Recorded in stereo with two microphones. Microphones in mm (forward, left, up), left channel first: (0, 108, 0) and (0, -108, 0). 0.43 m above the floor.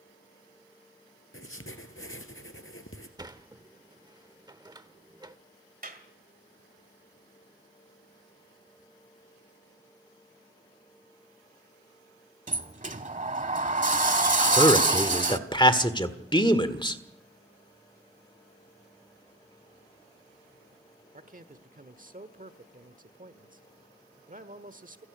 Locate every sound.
1.3 s writing: 75° left (ahead or behind), 1.7 m
3.2 s a sliding door: 20° right (ahead or behind), 0.7 m
5.8 s a clap: 45° right (ahead or behind), 2 m
12.5 s a sliding door: 35° right (ahead or behind), 0.9 m
14.4 s a man speaking: 20° left (ahead or behind), 1.5 m
21.1 s a man speaking: 40° right (ahead or behind), 1.2 m